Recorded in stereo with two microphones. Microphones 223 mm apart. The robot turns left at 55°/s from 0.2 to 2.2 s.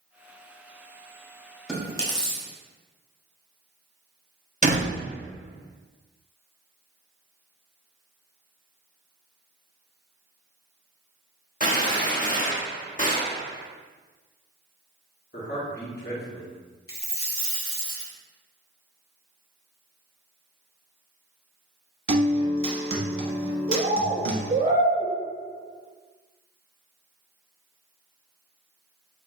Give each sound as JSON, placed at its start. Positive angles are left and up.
{"t": 1.7, "sound": "chewing", "side_deg": 0, "distance_m": 1.0}
{"t": 4.6, "sound": "a door slam", "side_deg": -35, "distance_m": 0.8}
{"t": 11.6, "sound": "a gunshot", "side_deg": 35, "distance_m": 1.2}
{"t": 15.3, "sound": "a man speaking", "side_deg": 50, "distance_m": 1.7}
{"t": 16.9, "sound": "a dropped coin", "side_deg": 80, "distance_m": 1.4}
{"t": 22.1, "sound": "a guitar", "side_deg": -65, "distance_m": 1.0}
{"t": 23.7, "sound": "a bird", "side_deg": -35, "distance_m": 0.8}